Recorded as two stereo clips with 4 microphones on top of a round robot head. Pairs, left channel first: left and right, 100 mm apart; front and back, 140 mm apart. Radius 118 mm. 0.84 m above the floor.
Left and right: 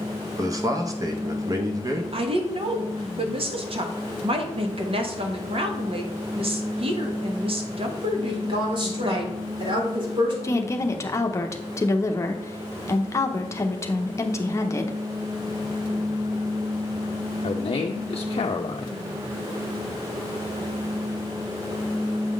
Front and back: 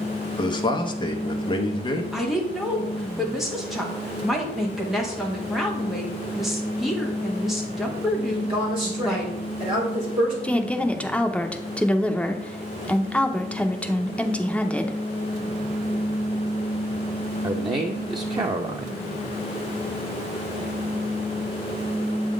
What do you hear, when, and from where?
0.4 s a man speaking: 45° right, 0.9 m
2.1 s a woman speaking: 90° right, 1.2 m
8.3 s a woman speaking: 125° right, 3 m
10.4 s a woman speaking: 75° left, 0.7 m
17.4 s a man speaking: 120° left, 0.6 m